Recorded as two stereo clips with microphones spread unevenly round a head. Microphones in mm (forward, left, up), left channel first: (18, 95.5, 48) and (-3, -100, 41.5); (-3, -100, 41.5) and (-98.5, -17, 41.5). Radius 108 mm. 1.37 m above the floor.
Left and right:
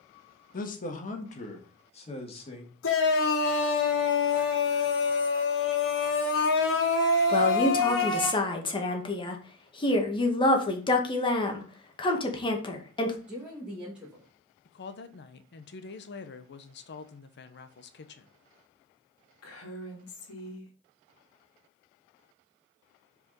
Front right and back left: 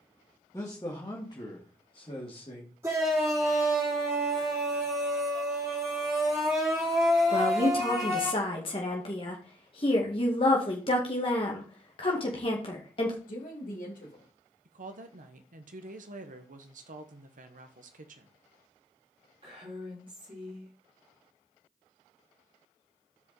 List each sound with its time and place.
0.5 s a man speaking: 35° left, 1.6 m; by 2.7 s 20° left, 2.5 m
2.8 s a shout: 65° left, 2.5 m
7.3 s a woman speaking: 15° left, 2 m
13.3 s a woman speaking: 10° right, 2.5 m
14.7 s a woman speaking: 120° left, 1.1 m
19.4 s a woman speaking: 75° left, 2.5 m